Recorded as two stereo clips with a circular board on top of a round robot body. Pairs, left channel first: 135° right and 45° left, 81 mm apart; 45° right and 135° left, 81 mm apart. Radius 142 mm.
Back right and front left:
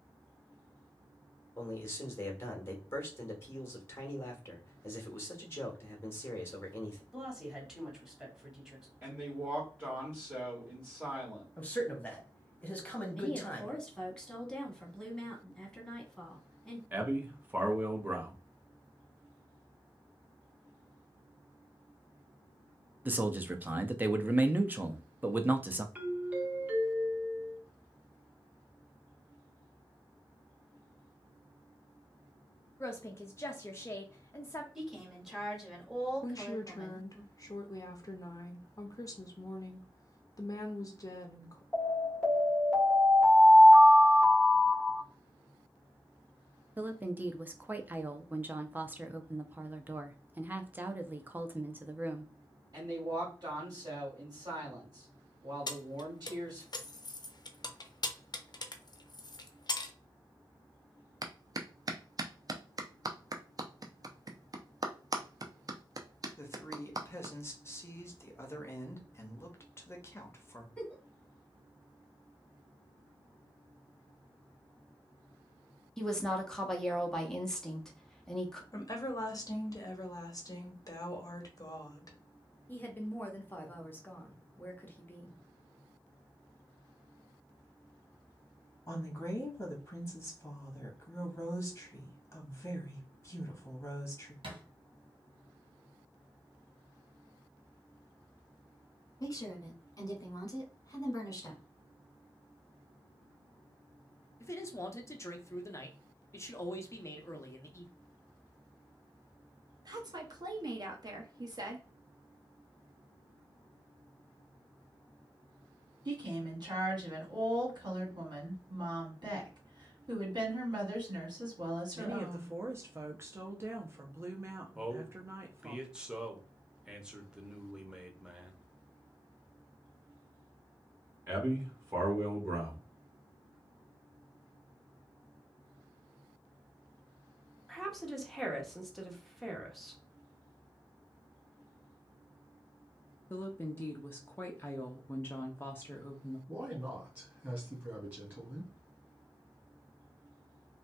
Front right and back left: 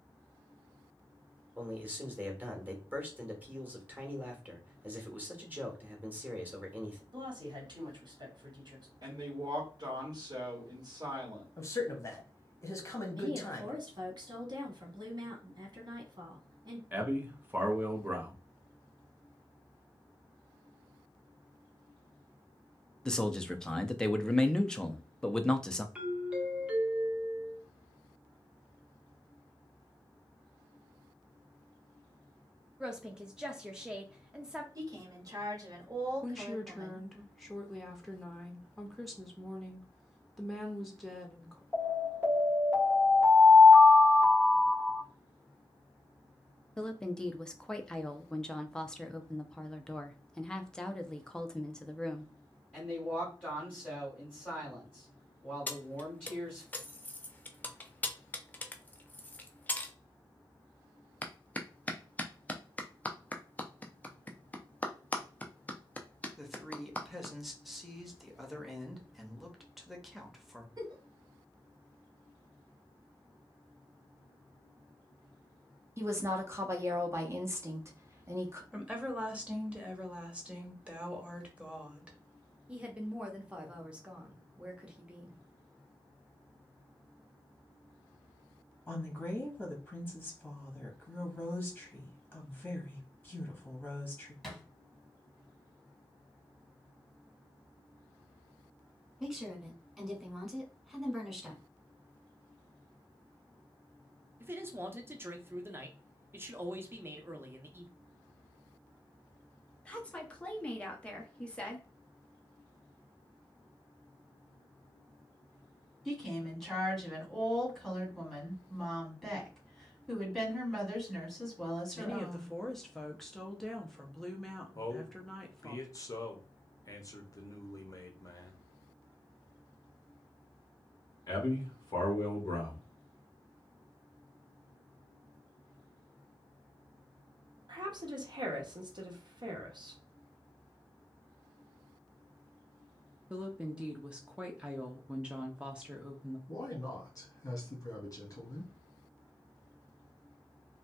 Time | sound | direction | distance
1.6 | a man speaking | 170° right | 1.2 m
7.1 | a woman speaking | 130° left | 1.6 m
9.0 | a woman speaking | 110° left | 1.3 m
11.6 | a man speaking | 75° right | 1.0 m
13.1 | a woman speaking | 145° left | 1.4 m
16.9 | a man speaking | 90° left | 0.9 m
23.1 | a man speaking | 25° left | 0.6 m
25.9 | a doorbell | 80° left | 1.0 m
32.8 | a woman speaking | 155° right | 0.6 m
34.8 | a woman speaking | 130° left | 1.6 m
36.2 | a woman speaking | 135° right | 0.7 m
41.7 | an alarm | 145° left | 1.7 m
46.8 | a woman speaking | 20° left | 0.6 m
52.7 | a woman speaking | 30° left | 1.9 m
55.7 | keys jangling | 115° right | 0.6 m
61.2 | a clap | 20° left | 0.6 m
66.4 | a man speaking | 140° right | 1.0 m
70.8 | a giggle | 155° left | 1.3 m
76.0 | a woman speaking | 145° left | 1.0 m
78.7 | a woman speaking | 155° right | 1.1 m
82.7 | a woman speaking | 165° right | 1.0 m
88.9 | a woman speaking | 110° right | 1.1 m
94.4 | a thud | 40° left | 1.8 m
99.2 | a woman speaking | 145° right | 1.5 m
104.4 | a man speaking | 175° right | 0.8 m
109.8 | a woman speaking | 25° left | 1.1 m
116.0 | a woman speaking | 40° left | 2 m
122.0 | a woman speaking | 35° left | 0.7 m
124.8 | a man speaking | 30° right | 0.9 m
131.3 | a man speaking | 5° right | 1.2 m
137.7 | a woman speaking | 135° left | 1.0 m
143.3 | a woman speaking | 160° right | 0.7 m
146.5 | a man speaking | 15° right | 1.8 m